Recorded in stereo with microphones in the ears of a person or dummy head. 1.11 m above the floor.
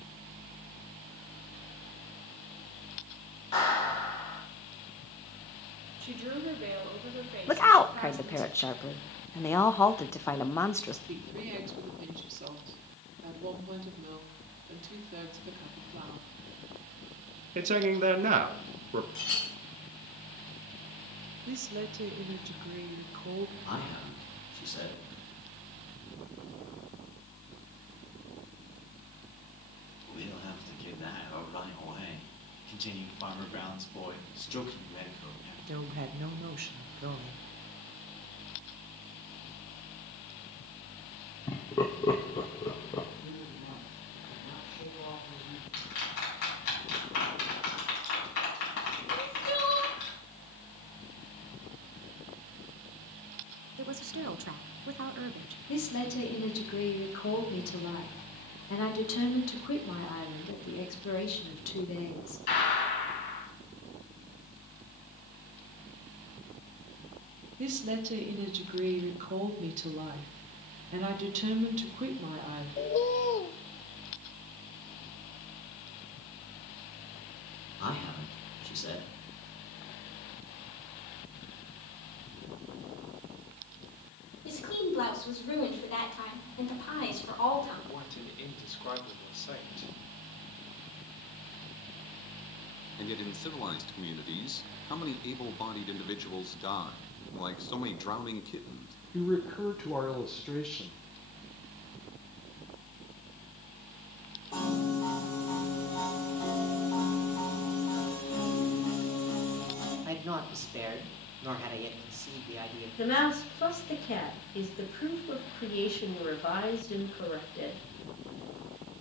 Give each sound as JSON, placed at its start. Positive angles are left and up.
{"t": 3.5, "sound": "a clap", "side_deg": 30, "distance_m": 5.0}
{"t": 6.0, "sound": "a woman speaking", "side_deg": -45, "distance_m": 2.5}
{"t": 7.5, "sound": "a woman speaking", "side_deg": 10, "distance_m": 0.5}
{"t": 11.1, "sound": "a woman speaking", "side_deg": -40, "distance_m": 3.0}
{"t": 17.6, "sound": "a man speaking", "side_deg": -40, "distance_m": 0.7}
{"t": 19.1, "sound": "a clink", "side_deg": 60, "distance_m": 5.0}
{"t": 21.5, "sound": "a woman speaking", "side_deg": -50, "distance_m": 1.0}
{"t": 23.6, "sound": "a man speaking", "side_deg": 55, "distance_m": 6.0}
{"t": 30.1, "sound": "a man speaking", "side_deg": 35, "distance_m": 3.0}
{"t": 35.7, "sound": "a woman speaking", "side_deg": -45, "distance_m": 0.8}
{"t": 41.5, "sound": "laughter", "side_deg": 20, "distance_m": 0.9}
{"t": 43.2, "sound": "a man speaking", "side_deg": 80, "distance_m": 6.5}
{"t": 45.7, "sound": "a clap", "side_deg": 85, "distance_m": 9.0}
{"t": 49.1, "sound": "crying", "side_deg": 65, "distance_m": 4.5}
{"t": 53.8, "sound": "a woman speaking", "side_deg": -60, "distance_m": 0.7}
{"t": 55.7, "sound": "a woman speaking", "side_deg": 80, "distance_m": 2.0}
{"t": 62.5, "sound": "a gunshot", "side_deg": 65, "distance_m": 4.0}
{"t": 67.6, "sound": "a woman speaking", "side_deg": -40, "distance_m": 1.7}
{"t": 72.8, "sound": "a bird", "side_deg": 40, "distance_m": 0.5}
{"t": 77.8, "sound": "a man speaking", "side_deg": 80, "distance_m": 4.0}
{"t": 84.4, "sound": "a woman speaking", "side_deg": 75, "distance_m": 5.5}
{"t": 87.9, "sound": "a man speaking", "side_deg": 65, "distance_m": 2.5}
{"t": 93.0, "sound": "a man speaking", "side_deg": 25, "distance_m": 0.8}
{"t": 99.1, "sound": "a man speaking", "side_deg": 5, "distance_m": 0.9}
{"t": 104.5, "sound": "a piano", "side_deg": 25, "distance_m": 5.0}
{"t": 110.0, "sound": "a man speaking", "side_deg": -15, "distance_m": 2.0}
{"t": 113.0, "sound": "a woman speaking", "side_deg": 45, "distance_m": 1.8}